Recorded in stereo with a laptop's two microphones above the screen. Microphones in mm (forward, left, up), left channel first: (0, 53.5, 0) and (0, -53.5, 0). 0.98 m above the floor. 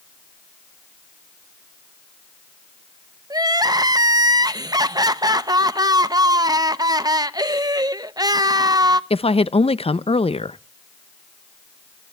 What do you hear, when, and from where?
3.3 s crying: 35° right (ahead or behind), 0.7 m
9.1 s a woman speaking: 65° left (ahead or behind), 0.6 m